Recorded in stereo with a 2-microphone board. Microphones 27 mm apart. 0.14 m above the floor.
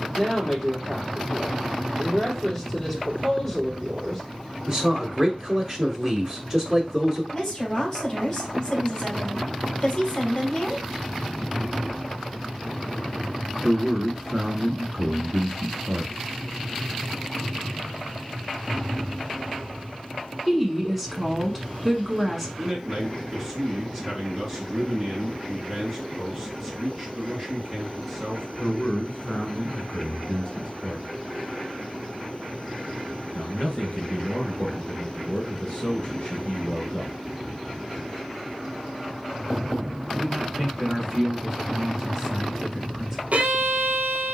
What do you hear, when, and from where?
0.1 s a woman speaking: 5° left (ahead or behind), 3 m
4.7 s a man speaking: 10° right (ahead or behind), 1.2 m
7.3 s a woman speaking: 25° left (ahead or behind), 3 m
13.6 s a man speaking: 25° right (ahead or behind), 1.1 m
20.5 s a woman speaking: centre (ahead or behind), 1.1 m
22.6 s a man speaking: 5° right (ahead or behind), 2.5 m
28.6 s a man speaking: 25° left (ahead or behind), 1.5 m
33.3 s a man speaking: 45° left (ahead or behind), 2.5 m
40.1 s a man speaking: 20° right (ahead or behind), 1.3 m
43.3 s a violin: 75° right (ahead or behind), 1.0 m